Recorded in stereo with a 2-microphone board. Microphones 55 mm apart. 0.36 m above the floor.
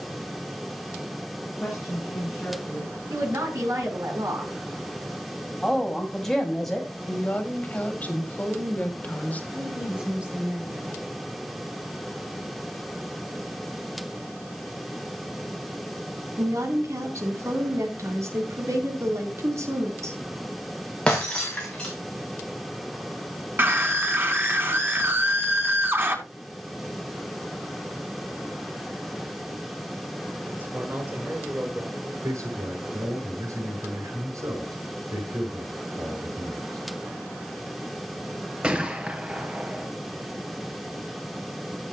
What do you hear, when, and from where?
1.4 s a woman speaking: 25° left (ahead or behind), 6 m
3.1 s a woman speaking: 75° right (ahead or behind), 5 m
5.6 s a woman speaking: 5° left (ahead or behind), 2 m
7.1 s a woman speaking: 30° left (ahead or behind), 1.9 m
9.5 s a woman speaking: 20° right (ahead or behind), 5.5 m
16.4 s a woman speaking: 70° right (ahead or behind), 3 m
21.1 s breaking glass: 20° left (ahead or behind), 4 m
23.6 s a scream: 40° right (ahead or behind), 3 m
30.5 s a man speaking: 40° right (ahead or behind), 1.9 m
32.2 s a man speaking: 80° right, 7 m
38.6 s a gunshot: 15° right (ahead or behind), 1.3 m